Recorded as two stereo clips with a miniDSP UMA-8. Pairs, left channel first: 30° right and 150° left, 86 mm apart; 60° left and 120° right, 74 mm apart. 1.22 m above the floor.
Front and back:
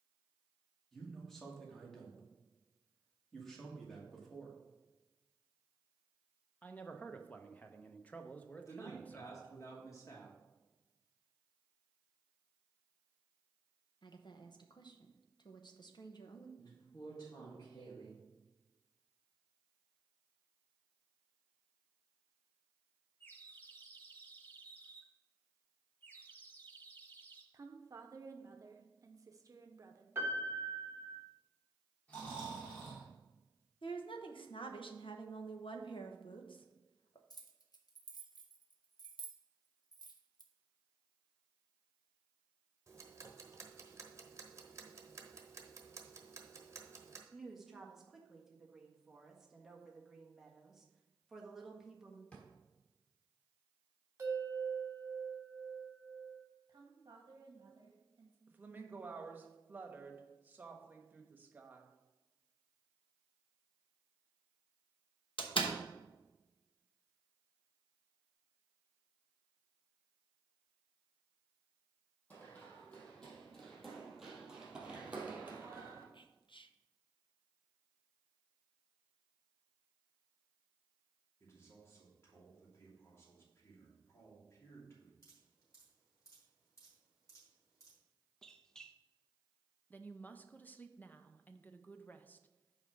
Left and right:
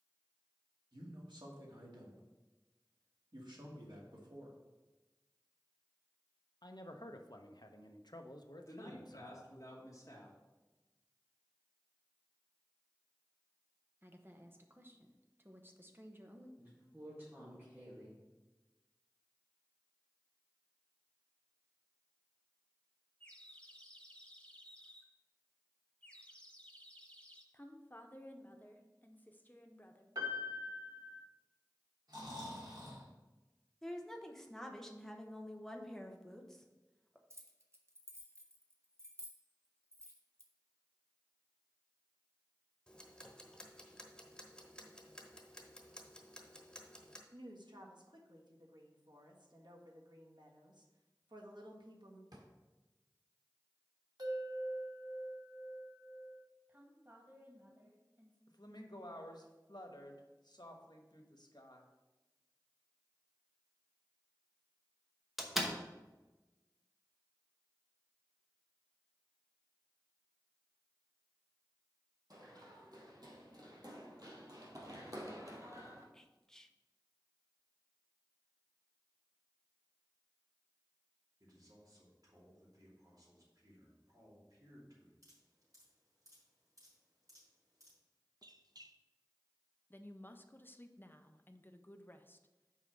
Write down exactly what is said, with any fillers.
You know something I don't. You've shown me that before. I never heard of Fleming having any troubles worth The night passed without mishap. Agatha asked a question, to which the stranger only... Poor Tom Cayley. Come, father and mother, and sister and brother. There is nothing snobbish in having only one pair of boots. News travels quickly to the green forest and over the green meadows, for the little people who... Come, father and mother, and... Flamingo hours fluttered softly through the sky. It is also told that the apostles Peter and Paul appeared to. Then you must go to sleep now and get a good rest.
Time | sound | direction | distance
0.9 | a man speaking | 115° right | 2 m
6.6 | a man speaking | 45° left | 0.7 m
8.6 | a man speaking | 20° left | 1.9 m
14.0 | a woman speaking | 60° right | 0.9 m
16.6 | a woman speaking | 60° right | 2.0 m
23.2 | a bird | 5° left | 1.1 m
27.5 | a woman speaking | 120° left | 0.8 m
30.1 | a piano | 150° right | 1.6 m
32.1 | snoring | 100° right | 3 m
33.8 | a woman speaking | 25° right | 0.9 m
37.3 | keys jangling | 70° right | 0.9 m
42.9 | ticking | 130° left | 1.1 m
47.3 | a woman speaking | 125° right | 1.5 m
52.3 | a drawer | 105° right | 1.5 m
54.2 | a bell | 150° right | 1.4 m
56.7 | a woman speaking | 170° right | 1.5 m
58.5 | a woman speaking | 80° left | 1.1 m
65.4 | a door slam | 30° right | 0.9 m
72.3 | running footsteps | 100° right | 3 m
76.1 | whispering | 20° right | 0.5 m
81.4 | a man speaking | 90° right | 2.5 m
85.2 | dripping | 80° right | 4 m
88.4 | a squeak | 110° right | 0.5 m
89.9 | a woman speaking | 25° left | 0.5 m